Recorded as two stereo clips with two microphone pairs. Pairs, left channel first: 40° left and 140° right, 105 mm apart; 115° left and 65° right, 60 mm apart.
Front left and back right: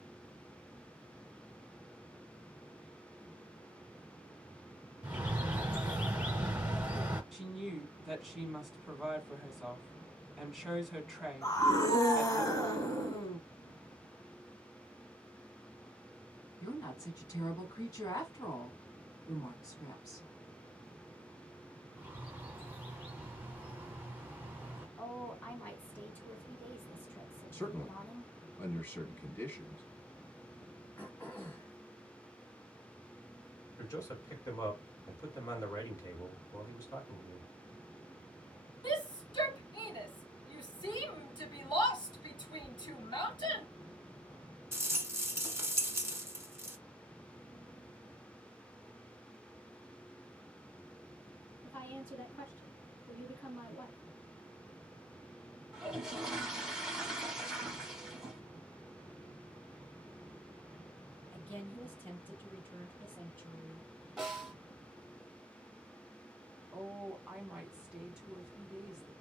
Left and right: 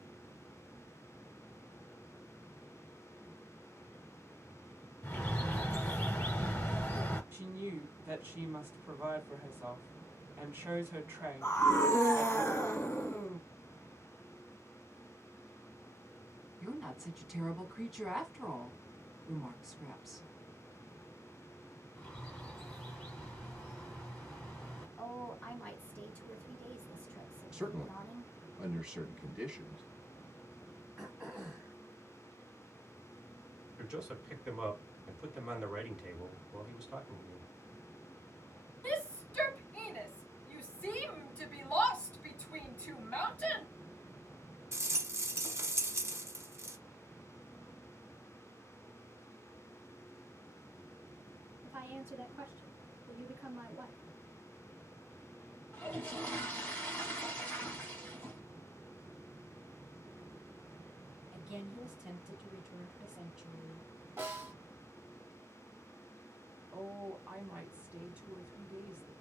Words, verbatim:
She knew that she must provide for herself, and chose her trade You're not such a terrible creature after all, remarked Scraps. Oh, I might stay two or three days this trip, said Certainly, Bonnie. Under certain conditions. Joseph picked them up and put them on the writing table while he was talking to me. Mister Penis, you seem to be lost between two mountains. If I answer that question, will you become my wife? Again, he was tempted to return to the sanctuary. Oh, I might stay two or three days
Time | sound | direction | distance
5.0 | a bird | 160° left | 1.2 m
7.3 | a woman speaking | 55° right | 1.4 m
11.4 | a scream | 80° left | 1.5 m
16.6 | a woman speaking | 20° left | 1.3 m
21.9 | a bird | 170° left | 1.5 m
25.0 | a woman speaking | 90° left | 1.3 m
27.5 | a man speaking | 5° right | 1.0 m
31.0 | throat clearing | straight ahead | 1.4 m
33.8 | a man speaking | 5° left | 1.6 m
38.8 | a shout | 55° left | 1.4 m
44.7 | a rattle | 85° right | 0.8 m
51.6 | a woman speaking | 20° right | 1.6 m
55.7 | a toilet flushing | 140° left | 1.1 m
61.3 | a woman speaking | straight ahead | 1.5 m
64.2 | a snare drum | 60° right | 1.5 m
66.7 | a woman speaking | 80° right | 1.0 m